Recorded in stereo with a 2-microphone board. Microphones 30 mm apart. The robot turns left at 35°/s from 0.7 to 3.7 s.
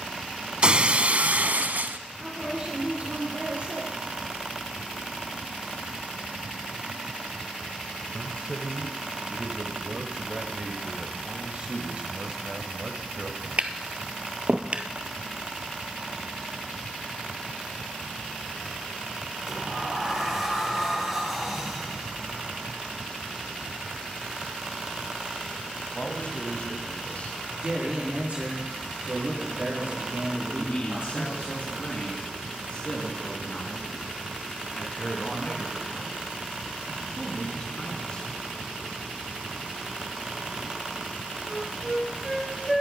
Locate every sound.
0.6 s breaking glass: 35° right, 0.6 m; by 2.0 s 80° right, 0.6 m
2.2 s a woman speaking: 5° right, 7.5 m; by 4.0 s 60° right, 7.5 m
8.1 s a man speaking: 40° right (ahead or behind), 1.3 m
13.6 s tapping: 45° right (ahead or behind), 1.0 m
19.5 s a sliding door: 15° right (ahead or behind), 5 m
25.9 s a man speaking: 45° left (ahead or behind), 2.5 m
27.6 s a man speaking: 50° right (ahead or behind), 7.5 m
30.6 s a man speaking: 40° left (ahead or behind), 2.5 m
34.8 s a man speaking: 30° left (ahead or behind), 3 m
41.5 s a flute: 5° left (ahead or behind), 2 m